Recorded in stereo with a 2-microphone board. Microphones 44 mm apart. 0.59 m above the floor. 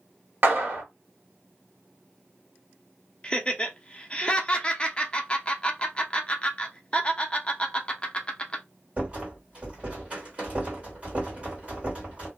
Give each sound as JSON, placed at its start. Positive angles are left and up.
{"t": 0.4, "sound": "a clap", "side_deg": -45, "distance_m": 1.1}
{"t": 3.2, "sound": "laughter", "side_deg": 25, "distance_m": 0.6}
{"t": 9.0, "sound": "a rattle", "side_deg": -25, "distance_m": 1.6}